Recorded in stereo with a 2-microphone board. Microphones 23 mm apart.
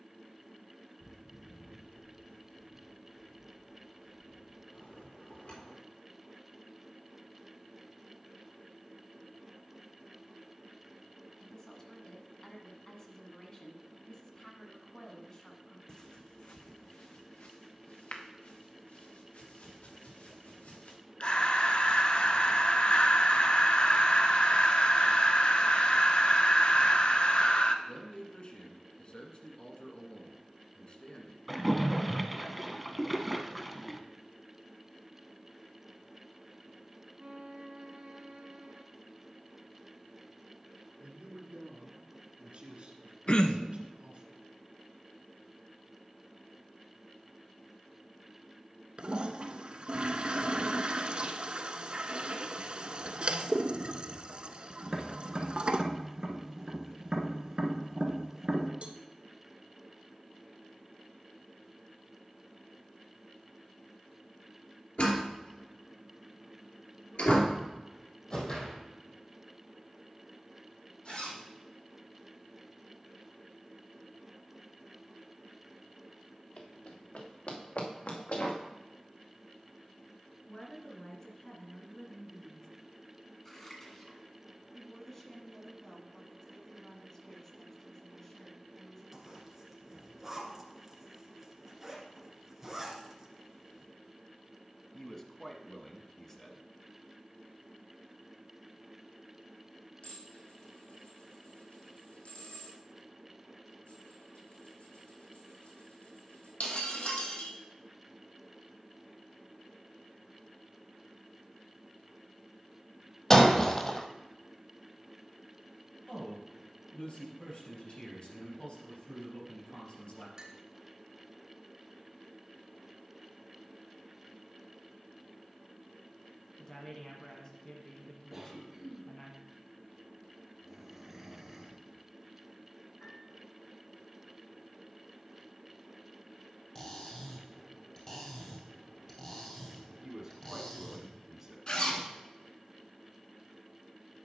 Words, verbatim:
This alternative, uttered with icy deliberation, Missus Packard recoiled with a sharp cry. Then the officiant ascends the altar alone, and standing. When you were young and she was preparing such an offering. What are the lights of heaven are living beings. He wore the chamois leather belt buckled tightly around his waist next to his inner shirt and was He was quite willing, he said. Oh, Lucy burst into tears and impulsively threw the book into Constance's lap. The dilating apparatus activity had been reached, and I... He was quite willing, he said.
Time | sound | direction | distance
1.0 | footsteps | 45° left (ahead or behind) | 0.5 m
4.7 | a bell | 65° left (ahead or behind) | 4 m
11.4 | a woman speaking | 30° left (ahead or behind) | 1.6 m
15.9 | footsteps | 35° left (ahead or behind) | 0.8 m
21.2 | breathing | 55° left (ahead or behind) | 0.6 m
27.9 | a man speaking | 45° left (ahead or behind) | 1.4 m
31.5 | a splash | centre (ahead or behind) | 0.6 m
37.2 | a violin | 40° right (ahead or behind) | 0.7 m
41.0 | a man speaking | 55° right (ahead or behind) | 1.9 m
43.3 | throat clearing | 55° left (ahead or behind) | 0.5 m
49.0 | a toilet flushing | 50° right (ahead or behind) | 0.5 m
54.8 | tapping | 25° right (ahead or behind) | 1.6 m
58.8 | a cowbell | 60° right (ahead or behind) | 0.6 m
65.0 | a door slam | 65° left (ahead or behind) | 2.5 m
68.3 | a whoosh | 40° left (ahead or behind) | 3 m
71.0 | a zipper | 50° left (ahead or behind) | 2.5 m
76.6 | running footsteps | 65° left (ahead or behind) | 1.6 m
80.5 | a woman speaking | 30° left (ahead or behind) | 2 m
83.5 | scissors | 15° left (ahead or behind) | 1.9 m
84.8 | a woman speaking | 20° left (ahead or behind) | 1.6 m
89.1 | a zipper | 10° right (ahead or behind) | 2.0 m
94.9 | a man speaking | 20° left (ahead or behind) | 1.0 m
100.0 | dishes clattering | 70° left (ahead or behind) | 4.5 m
106.6 | breaking glass | 80° left | 2.0 m
113.3 | breaking glass | 25° left (ahead or behind) | 1.1 m
116.1 | a man speaking | 50° left (ahead or behind) | 3.5 m
120.4 | a clink | 30° right (ahead or behind) | 1.1 m
126.6 | a man speaking | 30° left (ahead or behind) | 1.1 m
128.3 | a cough | 15° right (ahead or behind) | 2.5 m
133.0 | a piano | 85° left | 5 m
136.8 | cutlery clinking | 30° left (ahead or behind) | 3 m
140.0 | a man speaking | 20° right (ahead or behind) | 1.3 m
141.7 | a zipper | 45° left (ahead or behind) | 1.8 m